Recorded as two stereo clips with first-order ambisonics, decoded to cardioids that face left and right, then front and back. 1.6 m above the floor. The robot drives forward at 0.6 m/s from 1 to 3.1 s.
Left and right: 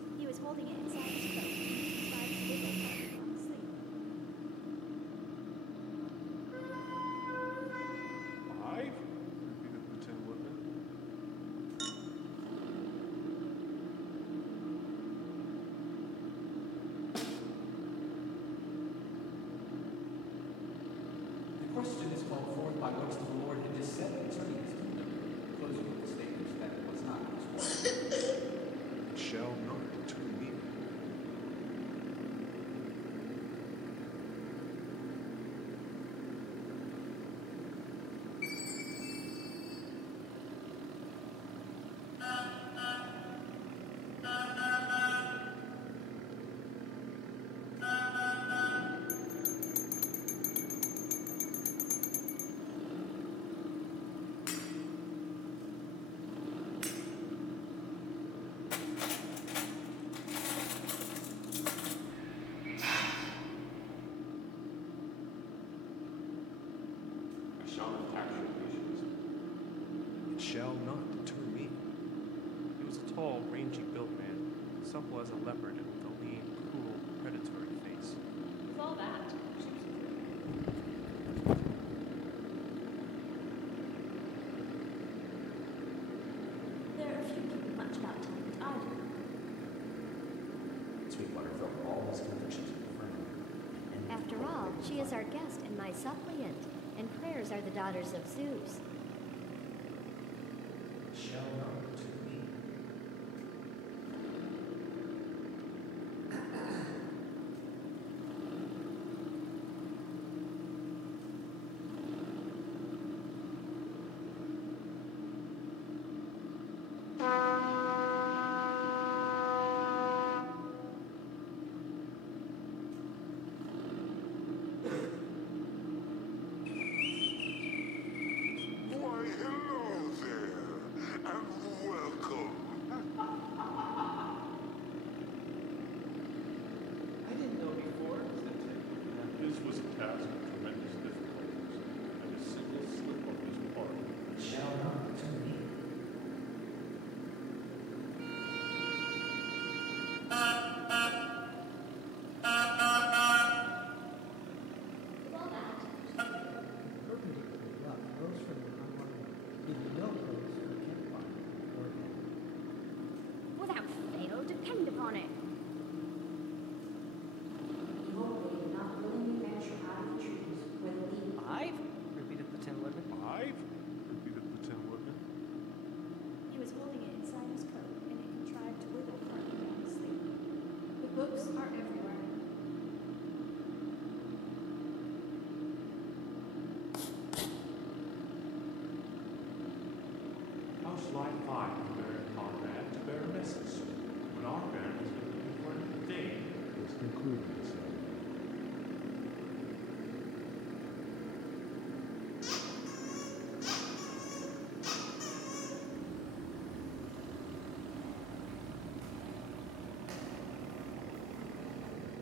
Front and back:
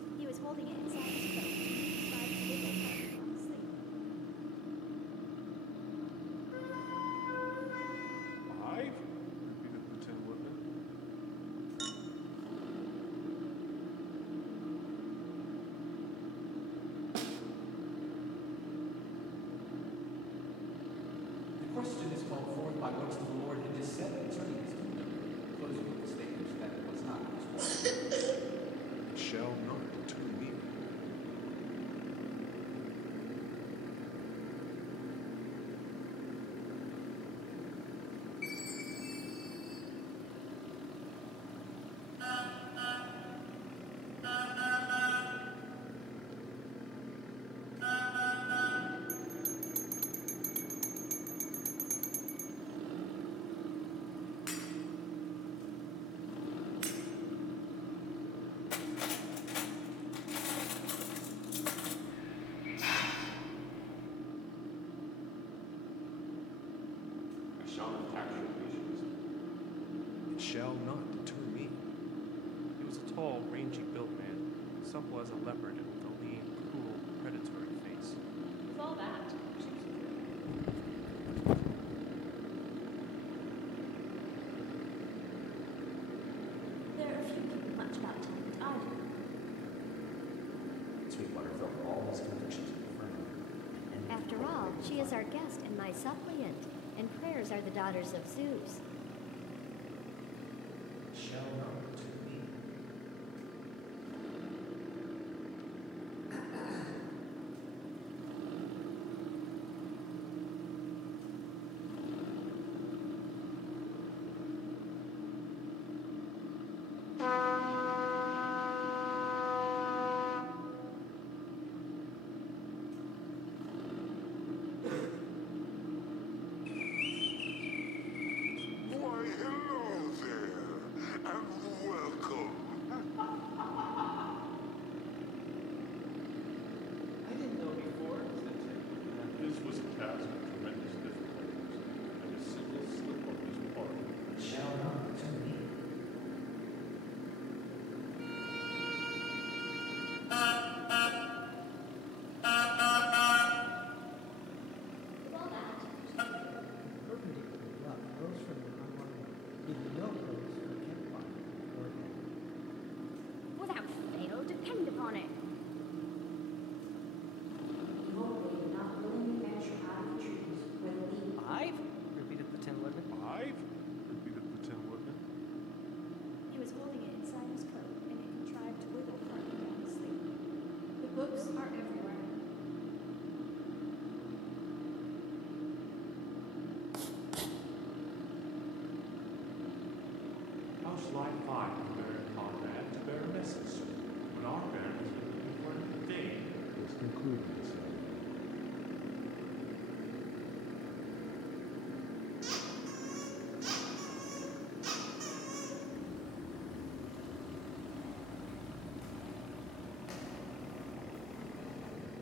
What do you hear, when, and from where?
0.2 s a woman speaking: 60° right, 1.2 m; by 3.8 s 120° right, 1.2 m
6.5 s a flute: straight ahead, 4 m
8.5 s a man speaking: 10° left, 1.9 m
11.8 s a clink: 135° right, 0.9 m
17.1 s a snare drum: 175° left, 1.5 m
21.6 s a man speaking: 110° left, 8 m
27.6 s a baby crying: 150° left, 2 m
29.1 s a man speaking: 10° right, 1.6 m
38.4 s a chime: 75° left, 6.5 m
42.2 s a car horn: 155° left, 10 m
49.1 s a bell: 110° left, 1.0 m
54.5 s breaking glass: 80° left, 5.5 m
56.8 s breaking glass: 165° right, 3 m
58.7 s cutlery clinking: 50° left, 1.7 m
62.0 s a hiss: 30° right, 5.5 m
67.6 s a man speaking: 110° left, 5 m
70.3 s a man speaking: 35° left, 1.4 m
72.8 s a man speaking: 135° right, 0.9 m
78.7 s a woman speaking: 100° left, 3 m
80.3 s breathing: 40° left, 0.6 m
87.0 s a woman speaking: 175° left, 2.5 m
91.1 s a man speaking: 45° left, 4 m
94.1 s a woman speaking: straight ahead, 0.8 m
101.0 s a man speaking: 170° right, 10 m
106.3 s throat clearing: 85° right, 4 m
117.2 s a trumpet: 70° left, 1.7 m
124.8 s a cough: 150° right, 0.9 m
126.7 s a bird: 65° left, 1.6 m
128.8 s laughter: 40° left, 0.8 m
133.2 s laughter: 35° left, 3.5 m
137.2 s a man speaking: 95° right, 3 m
139.4 s a man speaking: 75° right, 2.5 m
144.3 s a man speaking: 90° right, 8.5 m
148.2 s a violin: 110° right, 1.9 m
150.3 s a car horn: 35° right, 3 m
155.2 s a woman speaking: 30° right, 4.5 m
156.8 s a man speaking: 65° left, 1.6 m
163.6 s a woman speaking: 70° right, 1.1 m
168.0 s a woman speaking: 130° right, 7 m
171.4 s a man speaking: 5° right, 1.2 m
173.1 s a man speaking: 95° left, 0.7 m
176.5 s a woman speaking: 50° left, 2.5 m
181.0 s a woman speaking: 100° left, 3 m
186.9 s writing: 115° left, 1.7 m
190.8 s a man speaking: 160° left, 2.5 m
196.8 s a man speaking: 35° left, 0.9 m
202.4 s a squeak: 135° left, 3.5 m
205.9 s footsteps: 65° right, 2.5 m; by 212.1 s 80° right, 11 m